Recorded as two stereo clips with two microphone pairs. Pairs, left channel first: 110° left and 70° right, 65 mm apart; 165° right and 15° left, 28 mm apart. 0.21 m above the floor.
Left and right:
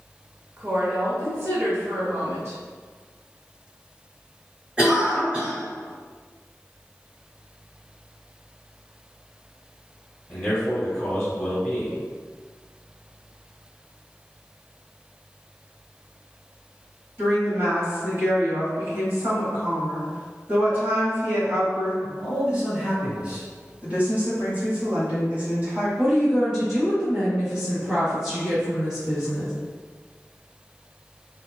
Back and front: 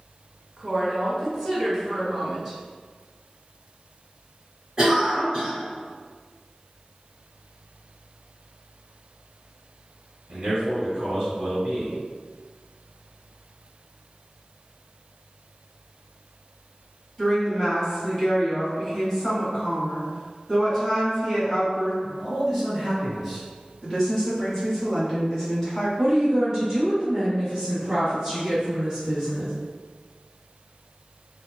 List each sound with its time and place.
0.6 s a woman speaking: 65° right, 1.4 m
4.8 s a cough: 15° right, 1.8 m
10.3 s a man speaking: 35° left, 1.8 m
17.2 s a woman speaking: 80° right, 1.6 m
22.0 s a man speaking: 35° right, 1.3 m
23.8 s a woman speaking: 95° right, 1.6 m
26.0 s a woman speaking: 10° right, 1.1 m